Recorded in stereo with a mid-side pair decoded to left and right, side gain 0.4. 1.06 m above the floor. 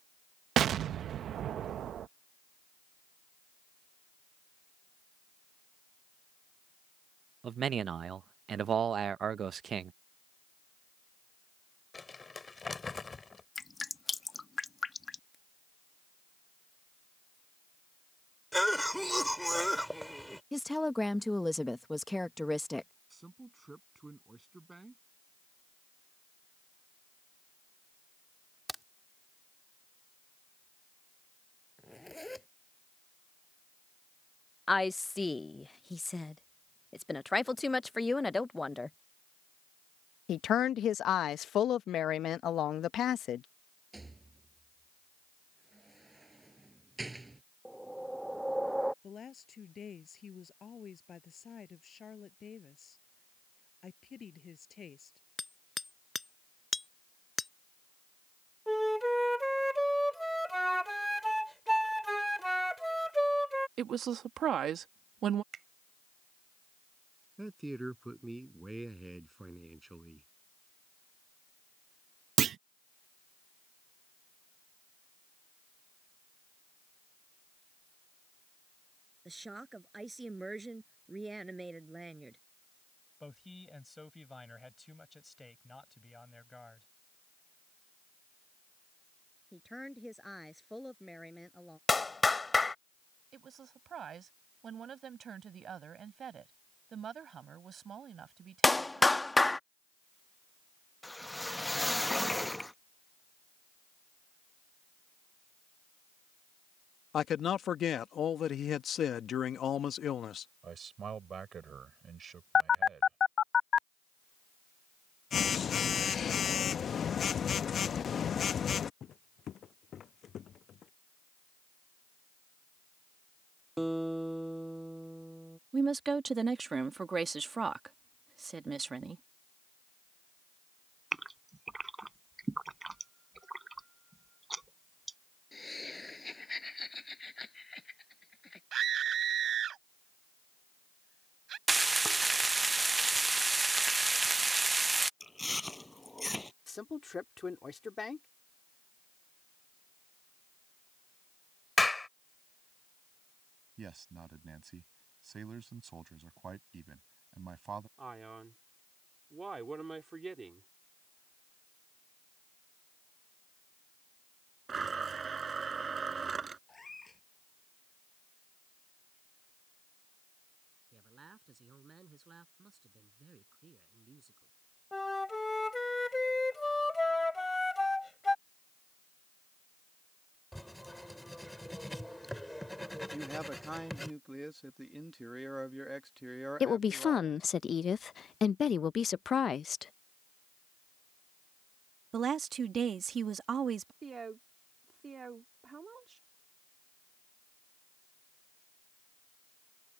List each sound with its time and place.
0.6 s an explosion: 70° right
7.4 s a man speaking: 60° right
11.9 s crumpling: 30° left
13.6 s dripping: 30° left
18.5 s a cough: straight ahead
20.5 s a woman speaking: 10° left
23.1 s a man speaking: 20° right
28.7 s a crack: 10° right
31.8 s a zipper: 10° left
34.7 s a woman speaking: 20° left
40.3 s a woman speaking: 70° left
43.9 s a rattle: 20° right
47.6 s a whoosh: 10° right
49.0 s a woman speaking: 50° left
55.4 s hammering: 20° left
58.7 s a flute: 5° right
63.8 s a woman speaking: 70° right
65.5 s a finger snap: 55° right
67.4 s a man speaking: 10° right
72.4 s a clunk: 65° right
79.2 s a woman speaking: 20° right
83.2 s a man speaking: 15° left
89.5 s a woman speaking: 5° left
91.9 s a clap: 25° left
93.3 s a woman speaking: 60° right
98.6 s a clap: 15° left
101.0 s a whoosh: 10° left
107.1 s a man speaking: 65° left
110.6 s a man speaking: 55° right
112.5 s a phone buzzing: 55° left
119.0 s footsteps: 65° left
123.8 s a guitar: 5° right
125.7 s a woman speaking: 35° right
131.1 s a gasp: 20° right
135.5 s laughter: 20° left
138.7 s a scream: 65° right
141.7 s frying: 25° right
145.2 s chewing: 10° left
146.7 s a man speaking: 35° left
151.8 s a clap: 20° left
153.8 s a man speaking: 50° right
158.0 s a man speaking: 30° right
164.7 s a blender: 45° right
166.7 s a cat meowing: 25° left
170.9 s a man speaking: 40° right
174.9 s a flute: 15° left
180.5 s writing: straight ahead
183.1 s a man speaking: 10° right
186.6 s a woman speaking: 50° left
192.1 s a woman speaking: 60° right
194.0 s a woman speaking: 45° right